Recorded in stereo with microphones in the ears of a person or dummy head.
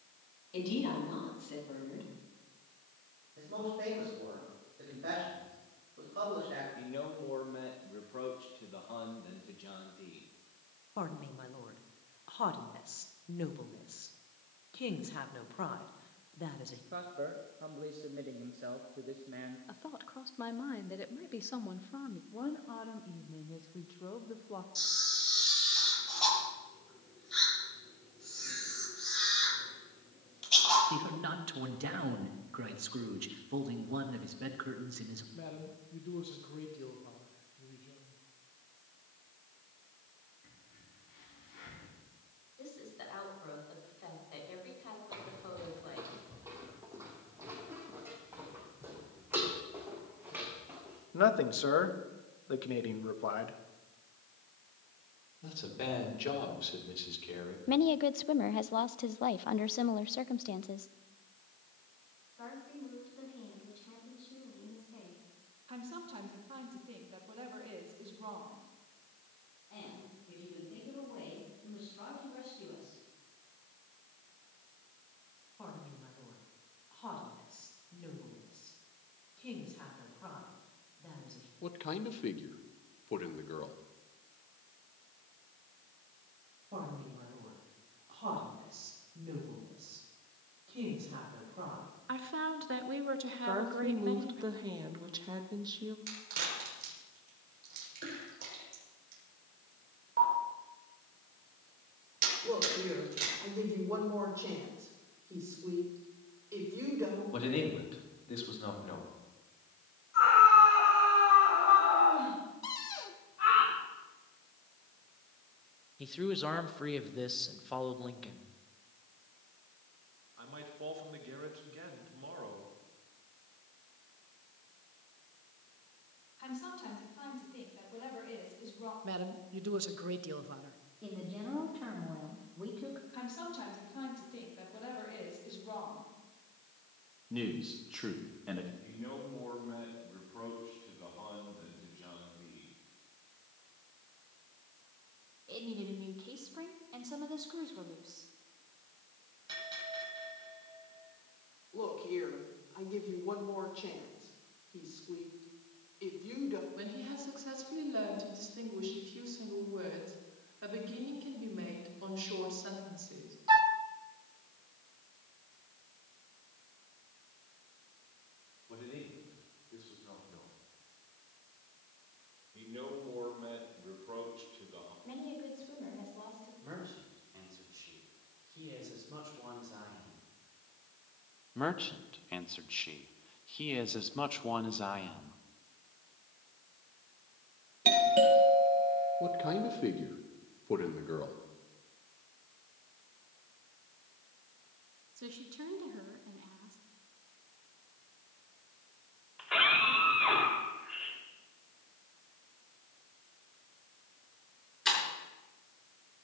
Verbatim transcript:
"Indeed I'm not," said Bernard. His most famous work, The Confessions, was published after. He no more meant reproach to the Hun than to John Dee. Pardon me, my lord. Haughtiness, nobleness. Kings have no pride. That is a... Cuthbert, humbly submitting himself to this man. A thought crossed my mind that it might be someone from you. One autumn evening as we drove the flock... "You are not torn down," cried Scrooge, folding one of his bed curtains in his... "Madam, you do us a great deal of honor," he rejoined. This is the outgrowth of the fact that every type of the photoplay... "Nothing, sir," the Canadian replied. "That's a bad job," said Missus Carey. "Many a good swimmer has lost his life under similar circumstances." Garth removed the hand which had been shielding his face. "I'm sometimes inclined to think that whatever is, is wrong. And, if you can take it away, you must strive to rescue us." Pardon me, my lord. Haughtiness, nobleness. Kings have no pride. That is a... "What kind of figure?" put in the girl. Pardon me, my lord. Haughtiness, nobleness. Kings have no pride. "I found that we were to have Garth a great removed many... the hand which had been shielded." "Look here, I give you one more chance," he squeaked. "If you don't..." But in England, this was not known. He threw his arm free of this and followed Lincoln. "I might fall from the garret again tomorrow." "I'm sometimes inclined to think that whatever is, is wrong." "Madam, you do us a great deal of honor." "In the general turmoil, we took..." "I'm sometimes inclined to think that whatever is, is wrong." News, true, and a... He no more met reproach to the Hun than to John Dee. "It needed a new case spring, and some of the screws were loose." "Look here, I give you one more chance," he squeaked. "If you don't..." When he has successfully learned to distinguish a few single words, a beginning can be made on short sentences. But in England, this was not known. He no more met reproach to the Hun. "Many a good swimmer has lost his..." "Merchant," answered she, "he is as much one as I am." "Merchant," answered she, "he is as much one as I am." "What kind of figure?" put in the girl. So she turned to her and asked,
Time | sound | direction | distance
0.5 | a woman speaking | 65° left (ahead or behind) | 9.5 m
3.4 | a man speaking | 70° right (ahead or behind) | 5.5 m
6.8 | a man speaking | 65° left (ahead or behind) | 1.7 m
11.0 | a woman speaking | 50° left (ahead or behind) | 1.3 m
16.9 | a man speaking | 55° right (ahead or behind) | 1.2 m
19.7 | a woman speaking | 15° left (ahead or behind) | 0.9 m
22.3 | a woman speaking | 25° left (ahead or behind) | 1.0 m
24.8 | a camera shutter | 5° left (ahead or behind) | 9 m
30.9 | a man speaking | 65° right (ahead or behind) | 1.3 m
35.3 | a man speaking | 60° left (ahead or behind) | 1.7 m
40.4 | a crack | 65° left (ahead or behind) | 6.5 m
42.6 | a woman speaking | 75° left (ahead or behind) | 6.5 m
45.1 | footsteps | 20° right (ahead or behind) | 1.9 m
51.1 | a man speaking | 90° left | 1.2 m
55.4 | a man speaking | 65° left (ahead or behind) | 3 m
57.7 | a woman speaking | 60° left (ahead or behind) | 0.6 m
62.4 | a woman speaking | 40° left (ahead or behind) | 8.5 m
65.7 | a woman speaking | 35° right (ahead or behind) | 2.5 m
69.7 | a woman speaking | 65° left (ahead or behind) | 9 m
75.6 | a woman speaking | 10° left (ahead or behind) | 9 m
81.6 | a man speaking | 45° left (ahead or behind) | 1.4 m
86.7 | a woman speaking | 40° right (ahead or behind) | 8 m
92.1 | a woman speaking | 60° right (ahead or behind) | 1.0 m
93.4 | a woman speaking | 25° right (ahead or behind) | 1.3 m
96.1 | a crack | 55° right (ahead or behind) | 6.5 m
102.4 | a woman speaking | 20° right (ahead or behind) | 6 m
107.3 | a man speaking | 35° left (ahead or behind) | 3 m
110.1 | a scream | 60° left (ahead or behind) | 8.5 m
112.6 | a cupboard door | 25° left (ahead or behind) | 1.4 m
116.0 | a man speaking | centre (ahead or behind) | 1.1 m
120.4 | a man speaking | 70° right (ahead or behind) | 2.5 m
126.4 | a woman speaking | 50° left (ahead or behind) | 8.5 m
129.0 | a man speaking | 75° right (ahead or behind) | 1.1 m
131.0 | a woman speaking | 5° right (ahead or behind) | 2 m
133.1 | a woman speaking | 35° left (ahead or behind) | 9 m
137.3 | a man speaking | 5° right (ahead or behind) | 1.5 m
138.8 | a man speaking | 20° left (ahead or behind) | 3.5 m
145.5 | a woman speaking | 20° right (ahead or behind) | 1.3 m
149.5 | a bell | 30° right (ahead or behind) | 9 m
151.7 | a woman speaking | 45° left (ahead or behind) | 3.5 m
156.8 | a woman speaking | 80° right | 4 m
163.5 | a flute | 25° right (ahead or behind) | 1.0 m
168.7 | a man speaking | 85° left | 3 m
172.5 | a man speaking | 35° right (ahead or behind) | 3.5 m
175.0 | a woman speaking | 50° left (ahead or behind) | 5.5 m
176.6 | a man speaking | 25° right (ahead or behind) | 7 m
181.6 | a man speaking | 10° left (ahead or behind) | 1.0 m
187.8 | a doorbell | 40° right (ahead or behind) | 1.7 m
189.2 | a man speaking | 20° left (ahead or behind) | 1.2 m
195.2 | a woman speaking | 80° right | 1.2 m
199.4 | a scream | 5° right (ahead or behind) | 5.5 m
204.8 | breaking glass | 5° left (ahead or behind) | 7.5 m